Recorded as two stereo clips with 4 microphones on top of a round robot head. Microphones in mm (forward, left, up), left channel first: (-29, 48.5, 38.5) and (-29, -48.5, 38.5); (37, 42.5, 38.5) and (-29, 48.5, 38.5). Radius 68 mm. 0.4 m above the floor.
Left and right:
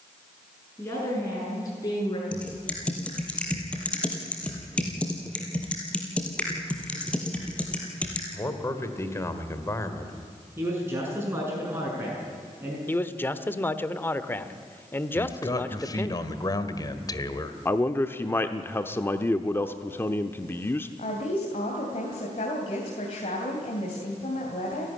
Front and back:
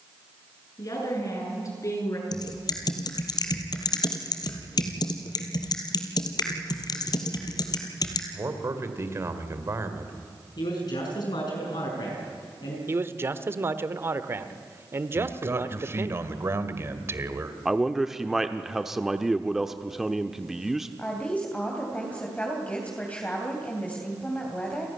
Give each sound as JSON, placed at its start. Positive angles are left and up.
{"t": 0.8, "sound": "a woman speaking", "azimuth_deg": 20, "distance_m": 7.0}
{"t": 2.3, "sound": "typing on a keyboard", "azimuth_deg": 10, "distance_m": 2.0}
{"t": 8.3, "sound": "a man speaking", "azimuth_deg": 145, "distance_m": 2.0}
{"t": 10.6, "sound": "a man speaking", "azimuth_deg": -20, "distance_m": 6.0}
{"t": 12.9, "sound": "a man speaking", "azimuth_deg": 150, "distance_m": 1.1}
{"t": 15.2, "sound": "a man speaking", "azimuth_deg": 135, "distance_m": 1.7}
{"t": 17.6, "sound": "a man speaking", "azimuth_deg": 100, "distance_m": 0.8}
{"t": 21.0, "sound": "a woman speaking", "azimuth_deg": 60, "distance_m": 3.0}